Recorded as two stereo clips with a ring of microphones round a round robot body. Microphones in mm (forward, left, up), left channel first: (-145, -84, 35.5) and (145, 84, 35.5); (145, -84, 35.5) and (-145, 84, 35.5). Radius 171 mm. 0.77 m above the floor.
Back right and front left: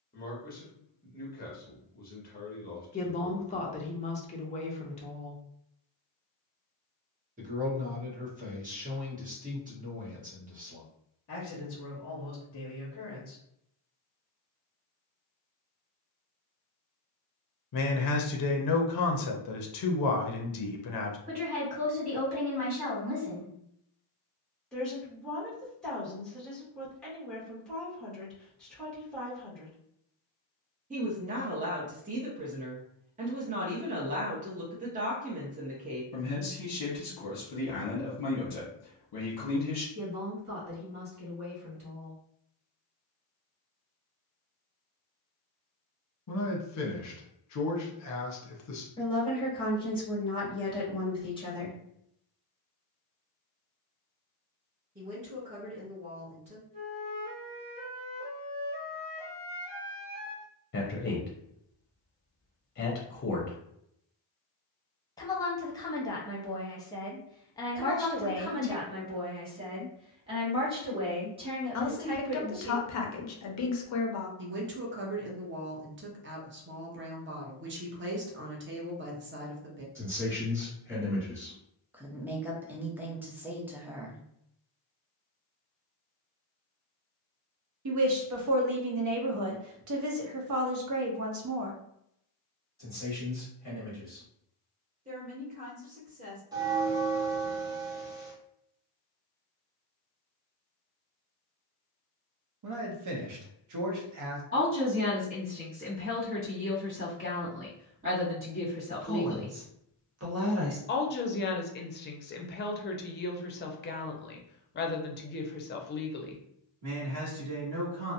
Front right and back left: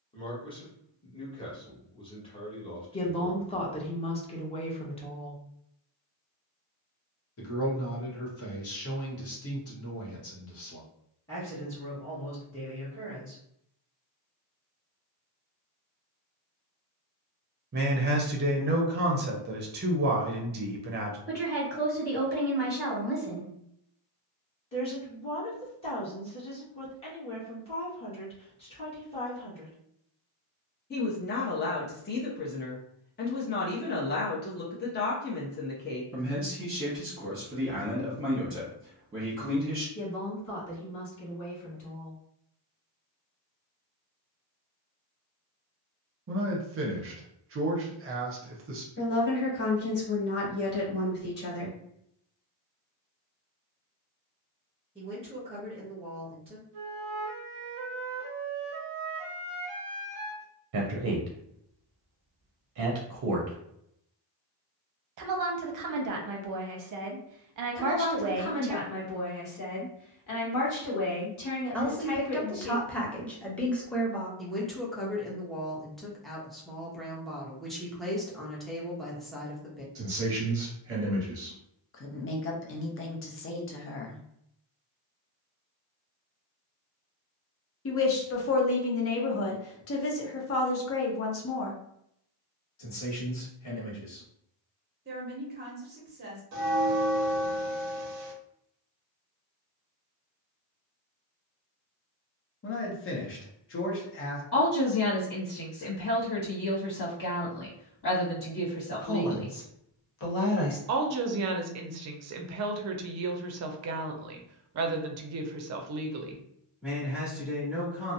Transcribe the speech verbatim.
The Marquis of Newcastle was entirely lost He to had the long world. thought that he must get away from it all. The girl nodded, her face showing distinct annoyance and dislike. Accidents were of almost daily occurrence. Man has today no concept that is too wide and deep and abstract. Put your head close to the opening in my shell and listen. There's isn't one of the thousands that isn't worth anywhere from five hundred to twenty-five hundred. He was not allowed to see the prisoner, and was not even allowed to look at the documents in the case. From hence he shaped his course for the island of Mayotta, where he cleaned his He had long thought that he must get away from it all. When I had finished, George asked if the Her love and her conscience were not yet at one with each other. He went to a cupboard in the wall and took... Chapter eight. At Court. Come along to the commandant, my boy, I said, and I Come marched away. To the commandant, my boy, I said, and I marched away, tearing up Elsie his picked up the top package, a big square bottle. He went to a cupboard in the wall and took out a small brown bottle, which he placed on a table by the side of the bed. Sensations and images. Couldn't make up anything to say to her. She wished, before leaving the neighborhood, to visit her father's grave once more. Sensations and images. There are many kinds of success. When I had finished, George asked... All Josiana's instincts impelled her to yield herself gallantly, rather than to give herself Collins, legally. The lad I... All Josiana's instincts impelled her to yield herself gallantly, rather than to give herself legally. Man has today no concept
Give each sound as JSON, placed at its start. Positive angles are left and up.
{"t": 0.1, "sound": "a man speaking", "azimuth_deg": -100, "distance_m": 1.1}
{"t": 2.9, "sound": "a woman speaking", "azimuth_deg": -90, "distance_m": 0.6}
{"t": 7.4, "sound": "a man speaking", "azimuth_deg": -25, "distance_m": 1.0}
{"t": 11.3, "sound": "a man speaking", "azimuth_deg": -110, "distance_m": 0.9}
{"t": 17.7, "sound": "a man speaking", "azimuth_deg": -155, "distance_m": 0.6}
{"t": 21.3, "sound": "a woman speaking", "azimuth_deg": 50, "distance_m": 1.4}
{"t": 24.7, "sound": "a woman speaking", "azimuth_deg": -65, "distance_m": 1.0}
{"t": 30.9, "sound": "a woman speaking", "azimuth_deg": -10, "distance_m": 0.6}
{"t": 36.1, "sound": "a man speaking", "azimuth_deg": -135, "distance_m": 1.0}
{"t": 40.0, "sound": "a woman speaking", "azimuth_deg": -50, "distance_m": 1.6}
{"t": 46.3, "sound": "a man speaking", "azimuth_deg": -170, "distance_m": 0.8}
{"t": 49.0, "sound": "a woman speaking", "azimuth_deg": -80, "distance_m": 1.4}
{"t": 55.0, "sound": "a woman speaking", "azimuth_deg": 85, "distance_m": 0.9}
{"t": 56.7, "sound": "a flute", "azimuth_deg": 100, "distance_m": 0.9}
{"t": 60.7, "sound": "a man speaking", "azimuth_deg": 160, "distance_m": 0.6}
{"t": 65.2, "sound": "a woman speaking", "azimuth_deg": 130, "distance_m": 0.7}
{"t": 67.8, "sound": "a woman speaking", "azimuth_deg": -40, "distance_m": 1.4}
{"t": 71.7, "sound": "a woman speaking", "azimuth_deg": -115, "distance_m": 0.7}
{"t": 74.4, "sound": "a woman speaking", "azimuth_deg": 60, "distance_m": 0.7}
{"t": 80.0, "sound": "a man speaking", "azimuth_deg": 110, "distance_m": 1.5}
{"t": 81.9, "sound": "a woman speaking", "azimuth_deg": -50, "distance_m": 0.6}
{"t": 87.8, "sound": "a woman speaking", "azimuth_deg": 10, "distance_m": 0.7}
{"t": 92.8, "sound": "a man speaking", "azimuth_deg": -60, "distance_m": 1.6}
{"t": 95.0, "sound": "a woman speaking", "azimuth_deg": 95, "distance_m": 1.0}
{"t": 96.5, "sound": "a bell", "azimuth_deg": 110, "distance_m": 0.7}
{"t": 102.6, "sound": "a man speaking", "azimuth_deg": 15, "distance_m": 0.7}
{"t": 104.5, "sound": "a woman speaking", "azimuth_deg": -25, "distance_m": 1.3}
{"t": 109.0, "sound": "a woman speaking", "azimuth_deg": -15, "distance_m": 1.0}
{"t": 110.9, "sound": "a woman speaking", "azimuth_deg": 160, "distance_m": 0.5}
{"t": 116.8, "sound": "a man speaking", "azimuth_deg": 65, "distance_m": 1.4}